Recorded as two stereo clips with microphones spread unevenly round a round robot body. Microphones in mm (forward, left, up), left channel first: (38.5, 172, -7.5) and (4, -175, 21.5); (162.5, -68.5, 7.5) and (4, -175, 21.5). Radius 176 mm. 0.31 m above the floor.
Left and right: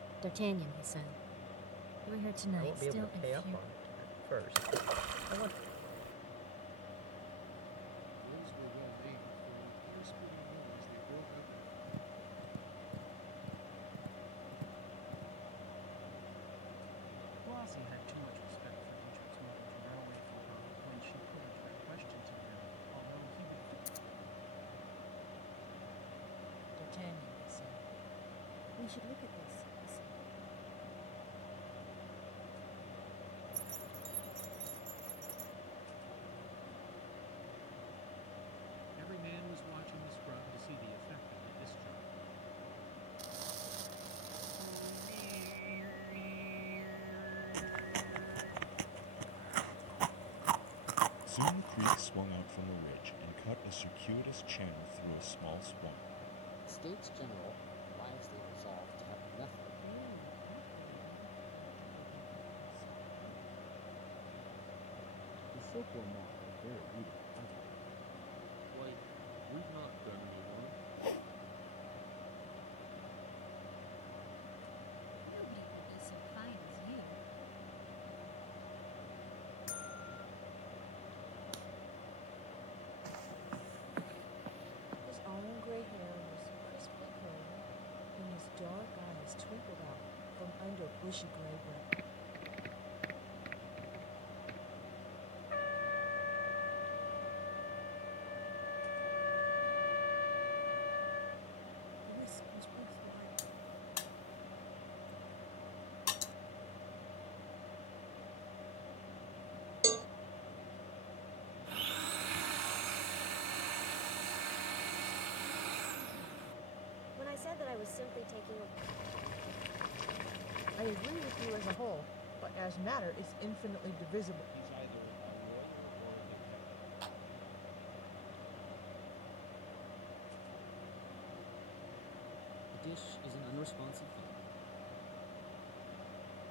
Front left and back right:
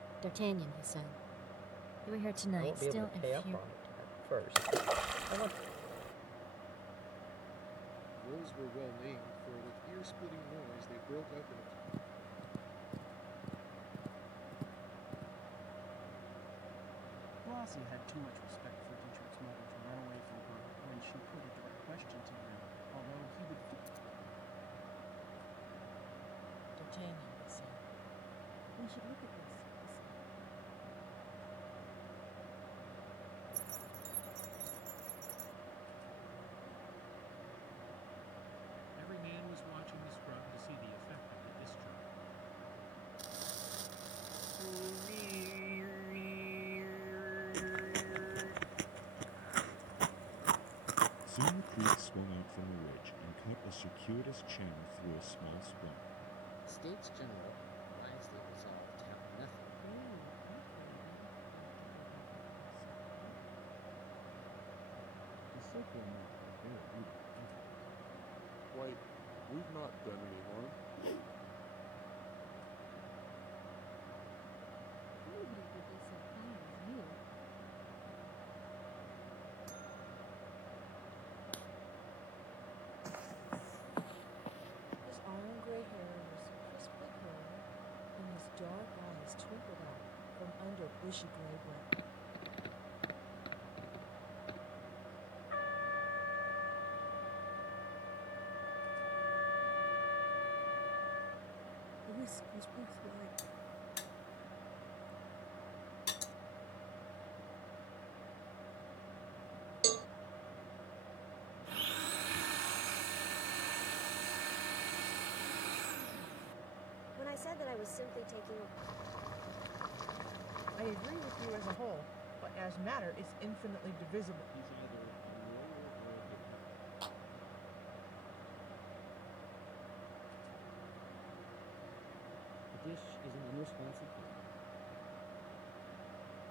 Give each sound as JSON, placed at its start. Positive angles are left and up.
{"t": 0.2, "sound": "a woman speaking", "azimuth_deg": -170}
{"t": 2.6, "sound": "a man speaking", "azimuth_deg": -105}
{"t": 4.5, "sound": "a splash", "azimuth_deg": -55}
{"t": 8.2, "sound": "a man speaking", "azimuth_deg": -60}
{"t": 11.9, "sound": "tapping", "azimuth_deg": -75}
{"t": 17.4, "sound": "a woman speaking", "azimuth_deg": -75}
{"t": 23.9, "sound": "scissors", "azimuth_deg": 105}
{"t": 26.8, "sound": "a woman speaking", "azimuth_deg": -5}
{"t": 28.8, "sound": "a woman speaking", "azimuth_deg": 155}
{"t": 33.5, "sound": "keys jangling", "azimuth_deg": -165}
{"t": 39.0, "sound": "a man speaking", "azimuth_deg": -155}
{"t": 43.2, "sound": "frying", "azimuth_deg": -135}
{"t": 44.6, "sound": "singing", "azimuth_deg": -65}
{"t": 47.5, "sound": "chewing", "azimuth_deg": -130}
{"t": 51.3, "sound": "a man speaking", "azimuth_deg": 60}
{"t": 56.7, "sound": "a man speaking", "azimuth_deg": 10}
{"t": 59.8, "sound": "a woman speaking", "azimuth_deg": 50}
{"t": 65.5, "sound": "a man speaking", "azimuth_deg": 170}
{"t": 68.7, "sound": "a man speaking", "azimuth_deg": -40}
{"t": 71.0, "sound": "a whoosh", "azimuth_deg": 65}
{"t": 75.2, "sound": "a woman speaking", "azimuth_deg": 110}
{"t": 79.7, "sound": "a buzzer", "azimuth_deg": 145}
{"t": 81.5, "sound": "writing", "azimuth_deg": -50}
{"t": 83.0, "sound": "footsteps", "azimuth_deg": -70}
{"t": 85.1, "sound": "a woman speaking", "azimuth_deg": -160}
{"t": 91.9, "sound": "typing on a keyboard", "azimuth_deg": -30}
{"t": 95.5, "sound": "a trumpet", "azimuth_deg": 20}
{"t": 102.1, "sound": "a woman speaking", "azimuth_deg": -105}
{"t": 103.4, "sound": "a crack", "azimuth_deg": 45}
{"t": 109.8, "sound": "a cowbell", "azimuth_deg": 180}
{"t": 111.7, "sound": "a blender", "azimuth_deg": -145}
{"t": 117.2, "sound": "a woman speaking", "azimuth_deg": -10}
{"t": 118.8, "sound": "boiling", "azimuth_deg": 70}
{"t": 120.8, "sound": "a woman speaking", "azimuth_deg": 140}
{"t": 124.5, "sound": "a man speaking", "azimuth_deg": 65}
{"t": 127.0, "sound": "a clap", "azimuth_deg": -80}
{"t": 132.7, "sound": "a man speaking", "azimuth_deg": 145}